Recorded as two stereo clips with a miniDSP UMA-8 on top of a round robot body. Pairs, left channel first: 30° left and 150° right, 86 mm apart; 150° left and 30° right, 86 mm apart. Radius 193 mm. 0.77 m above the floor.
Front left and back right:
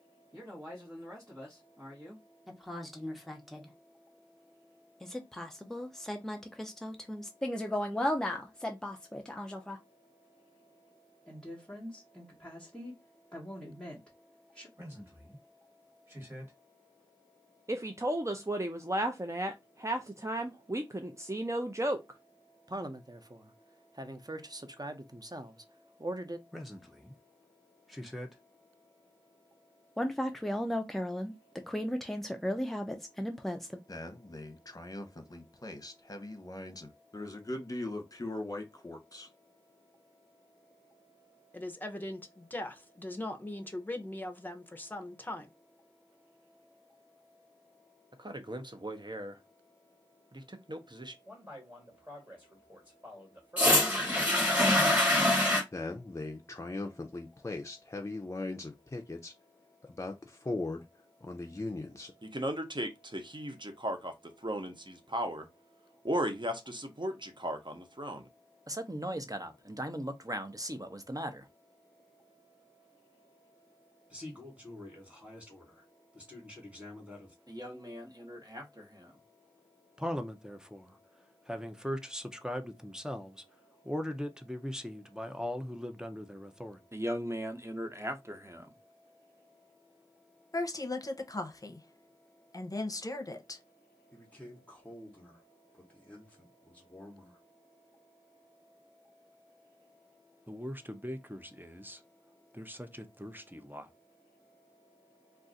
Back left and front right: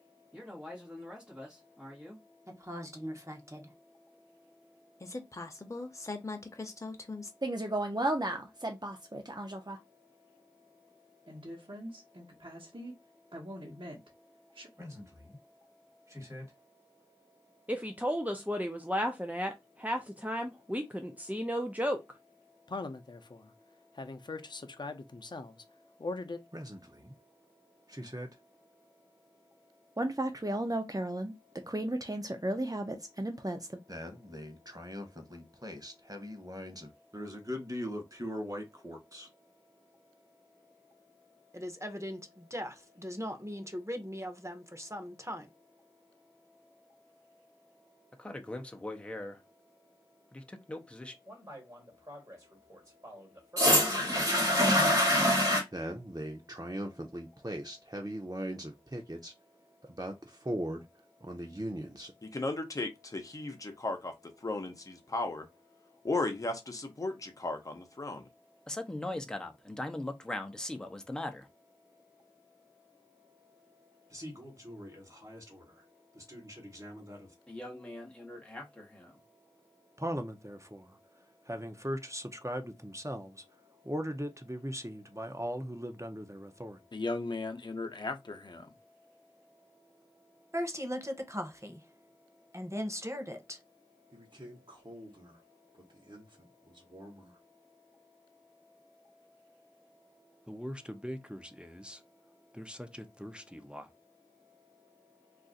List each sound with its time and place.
0.3 s a man speaking: 105° right, 1.4 m
2.5 s a woman speaking: 60° right, 1.2 m
5.0 s a woman speaking: 115° left, 0.7 m
7.4 s a woman speaking: 50° right, 0.6 m
11.3 s a woman speaking: 55° right, 1.0 m
14.8 s a man speaking: 90° right, 1.8 m
17.7 s a woman speaking: 100° right, 0.5 m
22.7 s a man speaking: 175° left, 0.6 m
26.5 s a man speaking: 60° right, 0.7 m
30.0 s a woman speaking: 55° right, 0.5 m
33.9 s a man speaking: straight ahead, 0.9 m
37.1 s a man speaking: straight ahead, 1.2 m
41.5 s a woman speaking: 20° right, 0.8 m
48.1 s a man speaking: 135° right, 0.7 m
51.2 s a man speaking: 90° right, 1.9 m
53.6 s a toilet flushing: 75° right, 1.6 m
55.7 s a man speaking: 10° right, 0.6 m
62.2 s a man speaking: 165° right, 0.8 m
68.7 s a man speaking: 135° right, 0.7 m
74.1 s a man speaking: 80° right, 2.0 m
77.5 s a man speaking: 135° right, 1.4 m
80.0 s a man speaking: 70° right, 0.7 m
86.9 s a man speaking: 160° left, 0.7 m
90.5 s a woman speaking: 10° left, 0.8 m
94.1 s a man speaking: 45° right, 1.1 m
100.5 s a man speaking: 100° right, 0.7 m